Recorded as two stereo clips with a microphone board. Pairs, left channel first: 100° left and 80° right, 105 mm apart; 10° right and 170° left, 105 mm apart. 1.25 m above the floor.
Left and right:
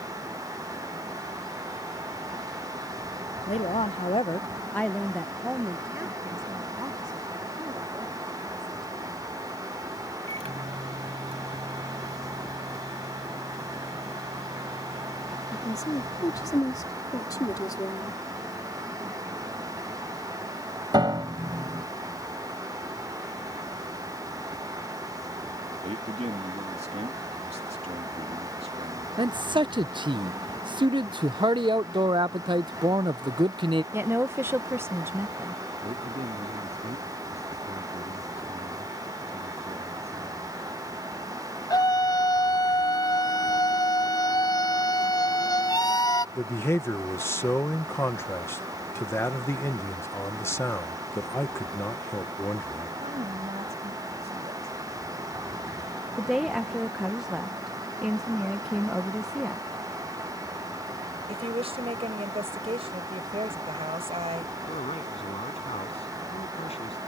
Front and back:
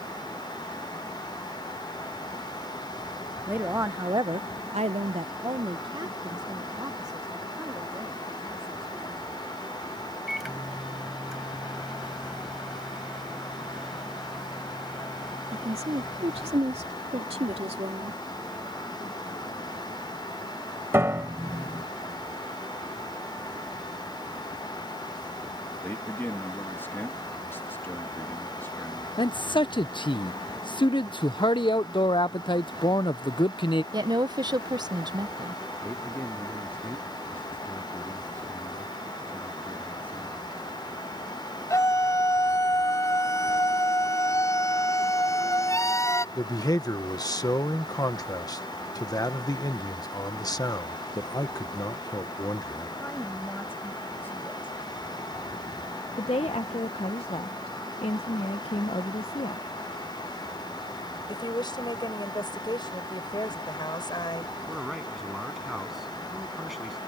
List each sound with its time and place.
3.5 s a woman speaking: 95° left; by 9.2 s 125° right
10.3 s a microwave: 105° right
15.5 s a woman speaking: 155° left
20.9 s a piano: 125° right
25.8 s a man speaking: 80° right
29.2 s a man speaking: 45° right
33.9 s a woman speaking: 145° right
35.8 s a man speaking: 85° right
41.7 s a scream: 50° left
46.4 s a man speaking: 35° left
53.0 s a woman speaking: 80° right
56.2 s a woman speaking: 5° left
61.3 s a woman speaking: 55° right
64.7 s a man speaking: 80° left